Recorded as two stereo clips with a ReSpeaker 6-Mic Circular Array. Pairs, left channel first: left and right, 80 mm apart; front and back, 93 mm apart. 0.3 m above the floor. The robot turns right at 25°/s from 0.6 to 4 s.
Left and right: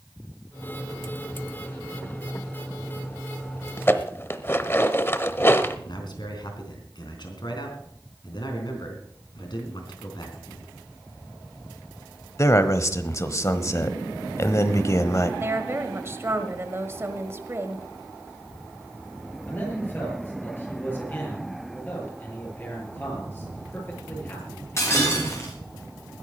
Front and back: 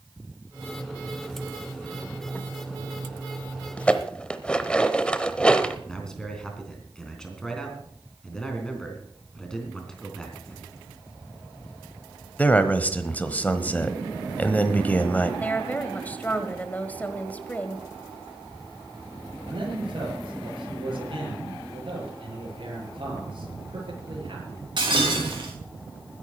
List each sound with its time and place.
3.8 s dishes clattering: 60° left, 0.8 m; by 5.8 s 65° left, 0.8 m
5.9 s a man speaking: 80° left, 3 m
12.4 s a man speaking: 65° left, 1.1 m
15.4 s a woman speaking: 60° right, 1.3 m
19.5 s a man speaking: 155° left, 6.5 m
24.8 s breaking glass: 145° left, 6 m